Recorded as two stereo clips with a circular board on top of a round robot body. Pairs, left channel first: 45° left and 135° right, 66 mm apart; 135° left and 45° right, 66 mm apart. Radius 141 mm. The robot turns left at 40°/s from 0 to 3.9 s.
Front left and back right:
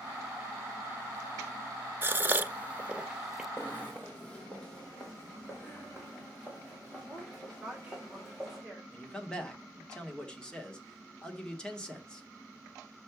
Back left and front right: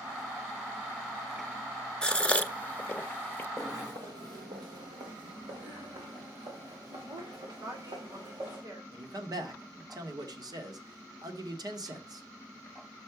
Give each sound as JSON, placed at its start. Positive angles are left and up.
{"t": 2.0, "sound": "a gasp", "azimuth_deg": -155, "distance_m": 1.0}
{"t": 3.6, "sound": "footsteps", "azimuth_deg": -5, "distance_m": 0.6}
{"t": 7.6, "sound": "a woman speaking", "azimuth_deg": -50, "distance_m": 4.0}
{"t": 8.9, "sound": "a man speaking", "azimuth_deg": -30, "distance_m": 1.6}